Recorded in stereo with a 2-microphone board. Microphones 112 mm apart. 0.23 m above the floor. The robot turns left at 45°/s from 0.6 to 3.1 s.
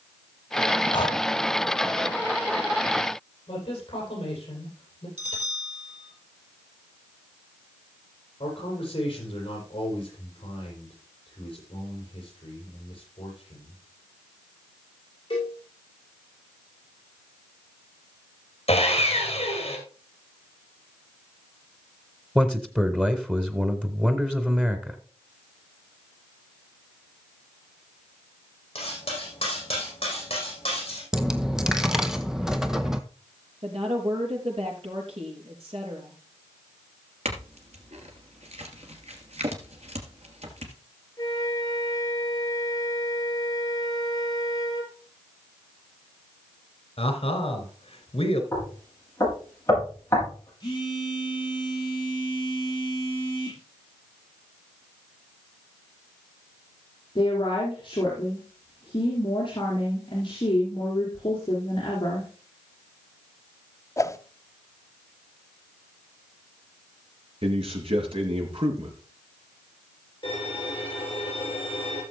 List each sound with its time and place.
0.9 s breathing: 45° left (ahead or behind), 1.0 m; by 1.2 s 40° left (ahead or behind), 1.0 m
3.5 s a man speaking: 50° left (ahead or behind), 9.5 m
5.2 s a bell: 75° right (ahead or behind), 4 m
8.4 s a man speaking: 50° left (ahead or behind), 8.5 m
15.3 s a cowbell: 45° left (ahead or behind), 8 m
18.7 s sawing: 65° left (ahead or behind), 3 m
22.4 s a man speaking: 10° right (ahead or behind), 1.1 m
28.8 s cutlery clinking: 60° left (ahead or behind), 5.5 m
31.1 s a dropped coin: 5° right (ahead or behind), 0.8 m
33.6 s a woman speaking: 55° right (ahead or behind), 5.5 m
37.2 s a clink: 75° right (ahead or behind), 2.5 m
41.2 s a flute: 35° left (ahead or behind), 2.5 m
47.0 s a man speaking: 60° left (ahead or behind), 2.5 m
48.5 s knocking: 25° left (ahead or behind), 6.5 m
50.6 s a phone buzzing: 40° left (ahead or behind), 4 m
57.1 s a woman speaking: 45° left (ahead or behind), 3 m
64.0 s a whoosh: 30° left (ahead or behind), 0.8 m
67.4 s a man speaking: 55° right (ahead or behind), 3 m
70.2 s a violin: 45° left (ahead or behind), 8.5 m